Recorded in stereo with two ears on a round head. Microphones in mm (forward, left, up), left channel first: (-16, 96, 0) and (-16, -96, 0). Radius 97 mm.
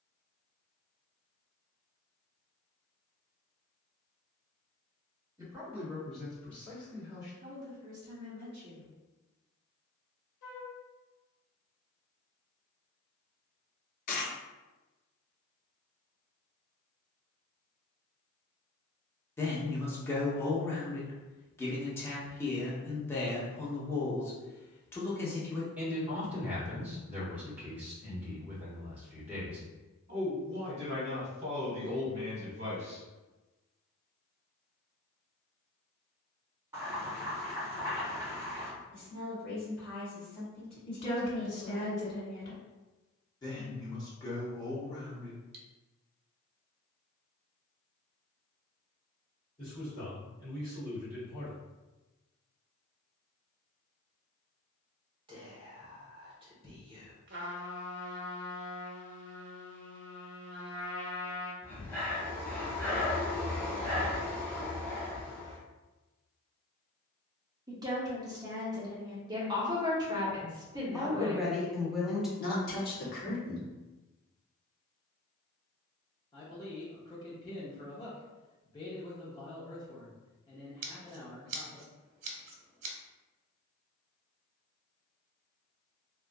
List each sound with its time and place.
5.4 s a man speaking: 15° right (ahead or behind), 1.4 m; by 7.3 s 15° left (ahead or behind), 2.5 m
7.4 s a woman speaking: 30° right (ahead or behind), 0.8 m
10.4 s a flute: 75° left (ahead or behind), 1.0 m
14.1 s a dropped coin: 45° left (ahead or behind), 0.8 m
19.4 s a man speaking: 10° left (ahead or behind), 0.8 m
25.8 s a man speaking: 5° right (ahead or behind), 1.2 m
30.1 s a man speaking: 30° right (ahead or behind), 1.4 m
36.7 s boiling: 15° right (ahead or behind), 1.8 m
38.9 s a woman speaking: centre (ahead or behind), 2.0 m
40.9 s a woman speaking: 30° left (ahead or behind), 1.7 m
43.4 s a man speaking: 20° left (ahead or behind), 1.1 m
45.5 s cutlery clinking: 60° right (ahead or behind), 0.6 m
49.6 s a man speaking: 25° left (ahead or behind), 2.0 m
55.3 s whispering: 25° right (ahead or behind), 1.1 m
57.3 s a trumpet: 55° right (ahead or behind), 0.7 m
61.6 s breathing: 10° left (ahead or behind), 1.2 m
67.7 s a woman speaking: 20° right (ahead or behind), 0.7 m
69.3 s a woman speaking: 20° right (ahead or behind), 0.9 m
70.9 s a woman speaking: centre (ahead or behind), 1.0 m
72.4 s a woman speaking: 45° left (ahead or behind), 1.0 m
76.3 s a man speaking: 20° left (ahead or behind), 0.7 m
80.8 s scissors: 60° right (ahead or behind), 0.9 m